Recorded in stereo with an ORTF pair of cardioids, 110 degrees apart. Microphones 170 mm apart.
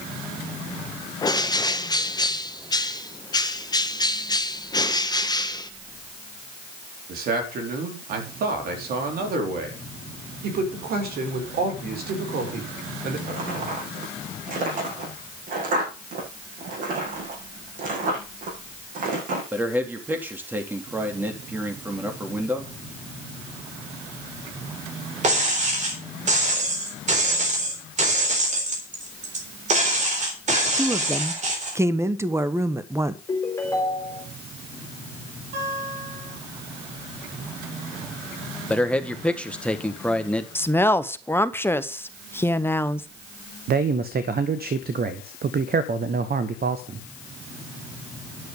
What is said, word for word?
This afternoon, I thought I saw another way. He put the question with obvious difficulty, and better have your pictures taken, cried Ned, peering from an upper window. Two of them came into our room at once. Better have your pictures taken, cried Ned. Smells scrumptious, he announced. Today you must take a hundred sheep to graze, but be careful that no harm befalls them.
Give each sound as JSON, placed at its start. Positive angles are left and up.
{"t": 1.2, "sound": "a bird", "azimuth_deg": 25, "distance_m": 0.8}
{"t": 7.1, "sound": "a man speaking", "azimuth_deg": -65, "distance_m": 4.0}
{"t": 10.4, "sound": "a woman speaking", "azimuth_deg": -65, "distance_m": 4.5}
{"t": 13.3, "sound": "footsteps", "azimuth_deg": -55, "distance_m": 6.5}
{"t": 19.5, "sound": "a man speaking", "azimuth_deg": -10, "distance_m": 3.0}
{"t": 25.2, "sound": "breaking glass", "azimuth_deg": -45, "distance_m": 4.0}
{"t": 30.8, "sound": "a woman speaking", "azimuth_deg": -15, "distance_m": 1.1}
{"t": 33.3, "sound": "a ringtone", "azimuth_deg": 15, "distance_m": 4.0}
{"t": 35.5, "sound": "a guitar", "azimuth_deg": -70, "distance_m": 7.5}
{"t": 38.7, "sound": "a man speaking", "azimuth_deg": 10, "distance_m": 1.5}
{"t": 40.5, "sound": "a woman speaking", "azimuth_deg": 15, "distance_m": 1.0}
{"t": 43.7, "sound": "a man speaking", "azimuth_deg": -65, "distance_m": 0.7}